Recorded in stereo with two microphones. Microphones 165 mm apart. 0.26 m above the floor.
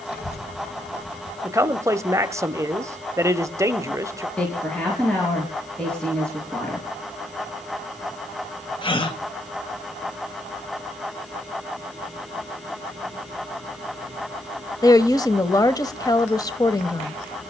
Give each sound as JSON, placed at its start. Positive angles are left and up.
{"t": 0.1, "sound": "a child speaking", "side_deg": 65, "distance_m": 2.0}
{"t": 1.4, "sound": "a man speaking", "side_deg": -15, "distance_m": 0.9}
{"t": 4.4, "sound": "a woman speaking", "side_deg": 5, "distance_m": 6.0}
{"t": 8.8, "sound": "a gasp", "side_deg": 30, "distance_m": 1.7}
{"t": 14.8, "sound": "a woman speaking", "side_deg": 20, "distance_m": 1.0}